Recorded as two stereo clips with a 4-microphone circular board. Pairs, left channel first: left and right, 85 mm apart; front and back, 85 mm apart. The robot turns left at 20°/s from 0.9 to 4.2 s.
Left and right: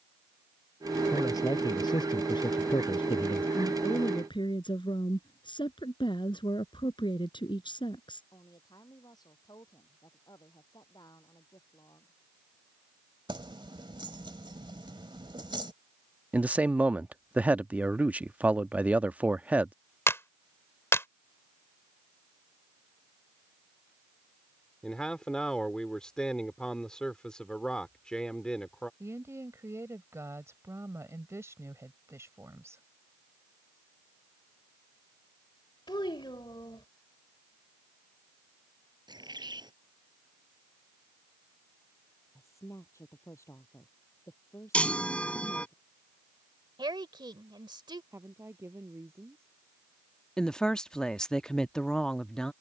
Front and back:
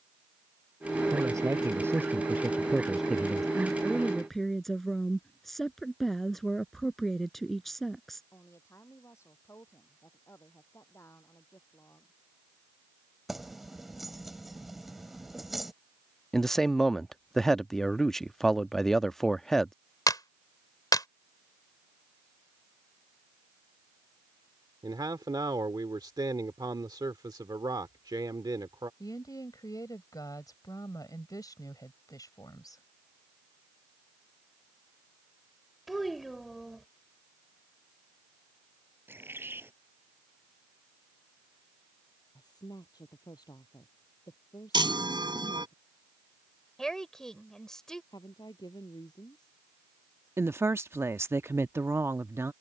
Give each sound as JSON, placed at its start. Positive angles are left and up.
{"t": 1.1, "sound": "a man speaking", "azimuth_deg": 135}
{"t": 3.5, "sound": "a woman speaking", "azimuth_deg": 100}
{"t": 8.3, "sound": "a woman speaking", "azimuth_deg": 55}
{"t": 13.3, "sound": "keys jangling", "azimuth_deg": -90}
{"t": 16.3, "sound": "a man speaking", "azimuth_deg": -70}
{"t": 20.1, "sound": "a clap", "azimuth_deg": 35}
{"t": 24.8, "sound": "a man speaking", "azimuth_deg": 170}
{"t": 29.0, "sound": "a woman speaking", "azimuth_deg": -40}
{"t": 35.9, "sound": "a child speaking", "azimuth_deg": 90}
{"t": 39.1, "sound": "a bird", "azimuth_deg": -115}
{"t": 42.4, "sound": "a woman speaking", "azimuth_deg": 35}
{"t": 44.7, "sound": "a chime", "azimuth_deg": 165}
{"t": 46.8, "sound": "a woman speaking", "azimuth_deg": -85}
{"t": 48.1, "sound": "a woman speaking", "azimuth_deg": -35}
{"t": 50.4, "sound": "a woman speaking", "azimuth_deg": 160}